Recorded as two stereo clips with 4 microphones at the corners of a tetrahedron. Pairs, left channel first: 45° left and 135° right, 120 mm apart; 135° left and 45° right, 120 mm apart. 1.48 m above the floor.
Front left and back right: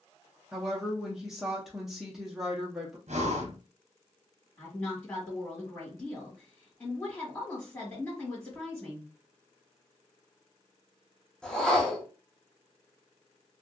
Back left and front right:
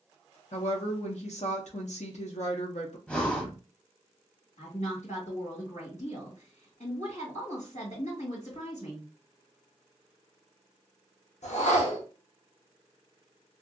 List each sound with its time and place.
0.5 s a woman speaking: 140° left, 0.7 m
3.1 s breathing: 145° right, 0.7 m
4.6 s a woman speaking: 115° left, 1.7 m
11.4 s a whoosh: 130° left, 0.8 m